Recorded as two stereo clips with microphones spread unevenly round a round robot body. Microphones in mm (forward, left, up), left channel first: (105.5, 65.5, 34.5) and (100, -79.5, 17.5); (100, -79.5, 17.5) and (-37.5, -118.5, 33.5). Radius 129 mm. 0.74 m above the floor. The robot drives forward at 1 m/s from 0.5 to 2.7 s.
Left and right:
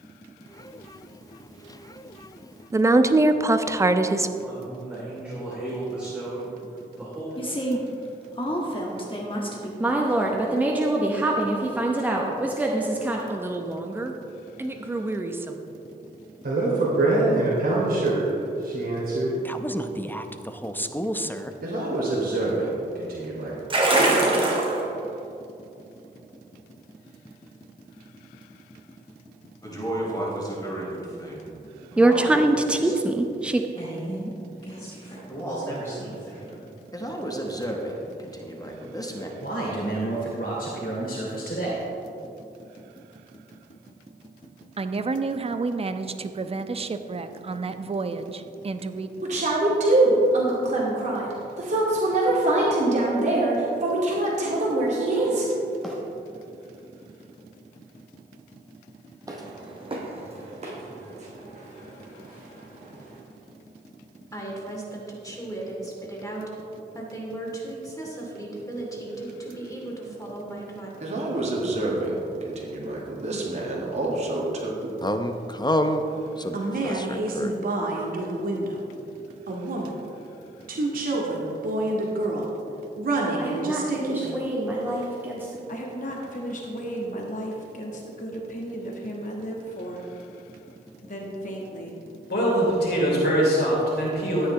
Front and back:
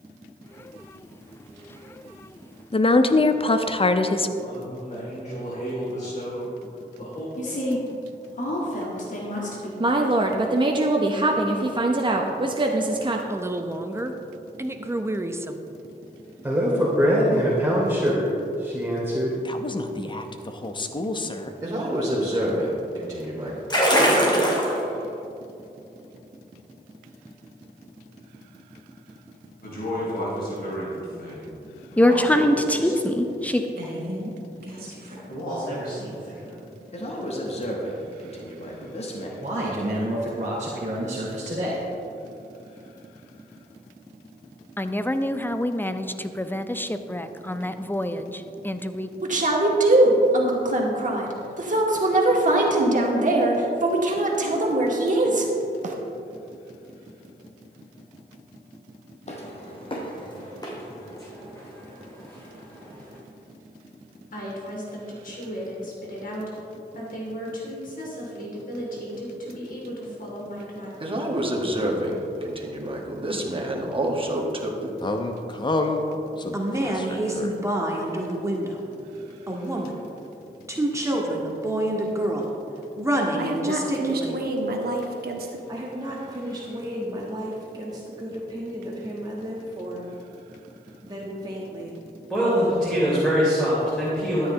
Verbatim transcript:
The mountaineer puffed hard at his... Angel hail bestowed, behold... You see, all felt they must be... My lord, but the Major will be happy if he finds it out. Was good, Missus Count. A little longer, and it grew wearisome. A loaf of bread and a pound of sugar, she answered. That was not the act of the whole school, sir. As I was observing, continued my... The joy of life is a very good thing. You're trying to tease me. She... Guess the wall's never seen a thing. As I was observing, continued my... This man... Why do metamorphic rocks appear on the surface today? I never knew how we managed to prevent a shipwreck on that voyage into re- What shall we do? Uncle Clem cried. The folks will never find him down there, for we cannot tell them where he is. I advised them to chew it and spit it out, but they were too excessively debilitated to be able to follow my advice. As I was observing, continued Michael, this man also took... Come, come. A man hastened by under the window. A woman. Two children, a boy and a girl, running and gesticulating. I have not finished weighing my life against the... I have not finished weighing my life against the good opinion of him I live for. Then faintly. Boil the potatoes very soft, then peel them.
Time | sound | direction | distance
2.7 | a woman speaking | 25° right | 0.8 m
4.4 | a man speaking | 10° right | 3 m
7.4 | a woman speaking | 35° left | 1.7 m
9.8 | a woman speaking | 145° right | 0.8 m
13.3 | a woman speaking | 105° right | 0.7 m
16.4 | a man speaking | 90° right | 2.5 m
19.4 | a woman speaking | 10° left | 0.7 m
21.6 | a man speaking | 100° right | 2 m
23.7 | a splash | 40° right | 2.5 m
29.6 | a man speaking | 25° left | 4 m
32.0 | a woman speaking | 35° right | 0.6 m
33.8 | a woman speaking | 160° left | 4 m
35.3 | a man speaking | 15° left | 4 m
36.9 | a man speaking | 20° left | 1.2 m
39.4 | a man speaking | 135° left | 2.5 m
44.8 | a woman speaking | 55° right | 0.7 m
49.2 | a woman speaking | 135° right | 2 m
55.8 | a bird | straight behind | 0.9 m
59.3 | footsteps | 25° right | 2 m
64.3 | a woman speaking | 20° left | 3 m
71.0 | a man speaking | 115° right | 1.8 m
75.0 | a man speaking | 30° left | 0.6 m
76.5 | a woman speaking | 90° right | 1.6 m
83.4 | a woman speaking | 170° right | 1.4 m
85.7 | a woman speaking | 125° left | 1.3 m
92.3 | a man speaking | 100° left | 3 m